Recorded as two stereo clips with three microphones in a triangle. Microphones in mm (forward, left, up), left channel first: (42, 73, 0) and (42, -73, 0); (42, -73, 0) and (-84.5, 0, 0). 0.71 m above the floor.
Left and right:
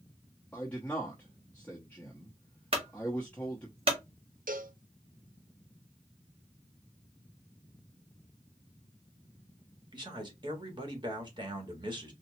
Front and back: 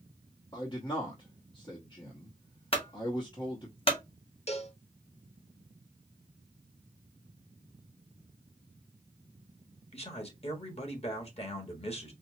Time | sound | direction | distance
0.5 | a man speaking | 10° left | 1.0 m
2.7 | a clunk | 60° right | 1.5 m
4.5 | a cowbell | 75° right | 0.7 m
9.9 | a man speaking | 45° right | 1.4 m